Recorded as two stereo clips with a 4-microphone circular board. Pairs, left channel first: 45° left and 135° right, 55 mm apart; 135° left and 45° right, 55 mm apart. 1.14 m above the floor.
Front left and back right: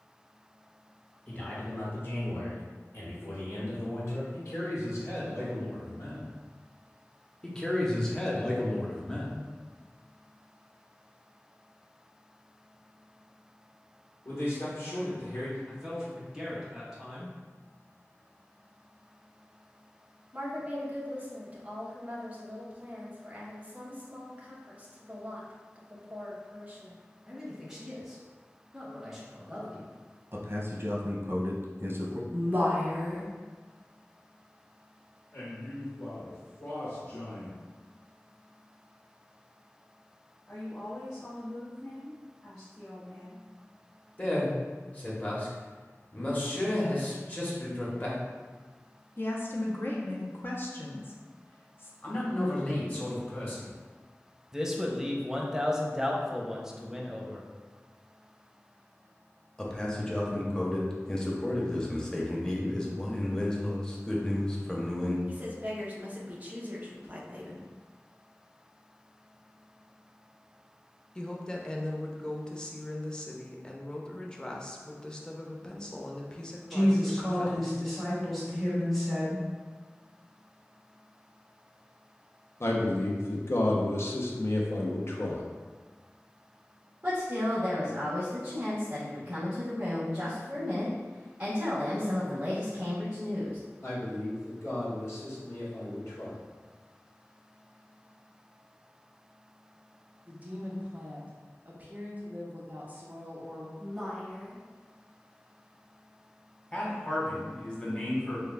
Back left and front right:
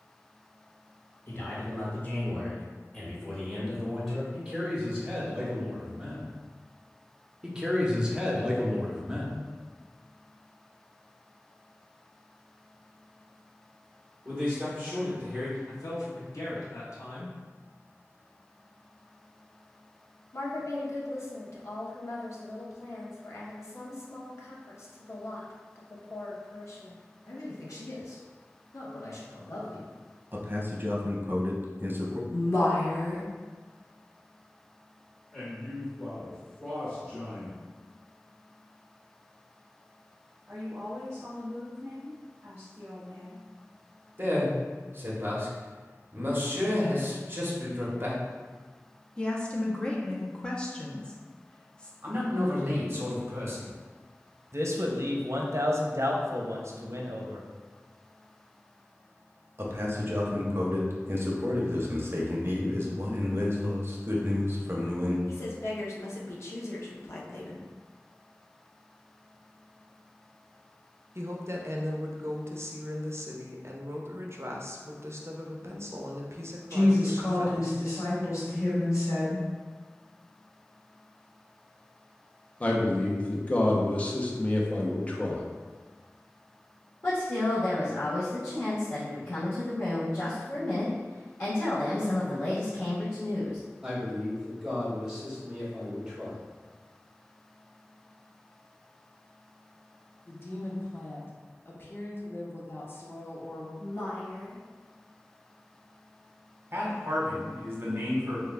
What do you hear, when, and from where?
1.3 s a man speaking: 105° left, 1.2 m; by 4.2 s 40° left, 1.8 m
4.3 s a man speaking: 25° left, 1.5 m
7.4 s a man speaking: 5° right, 0.6 m
14.2 s a man speaking: 15° left, 1.4 m
15.7 s a man speaking: 150° left, 1.3 m
20.3 s a woman speaking: 165° left, 0.9 m
27.3 s a man speaking: 145° left, 0.9 m
30.3 s a man speaking: 95° right, 0.5 m
32.3 s a woman speaking: 170° left, 1.0 m
35.3 s a man speaking: 50° left, 1.1 m
40.5 s a woman speaking: straight ahead, 1.3 m
44.2 s a man speaking: 5° right, 1.0 m
49.2 s a woman speaking: 70° left, 0.7 m
52.0 s a man speaking: 5° right, 1.2 m
54.5 s a man speaking: 55° right, 0.6 m
59.6 s a man speaking: 25° right, 0.7 m
65.3 s a woman speaking: 170° left, 0.7 m
71.2 s a woman speaking: 25° right, 0.5 m
76.7 s a woman speaking: 135° left, 1.7 m
82.6 s a man speaking: 70° left, 0.6 m
87.0 s a woman speaking: 170° left, 1.4 m
93.8 s a man speaking: 30° left, 1.7 m
100.3 s a woman speaking: 175° left, 0.7 m
103.8 s a woman speaking: 135° left, 1.4 m
106.7 s a man speaking: 15° right, 1.1 m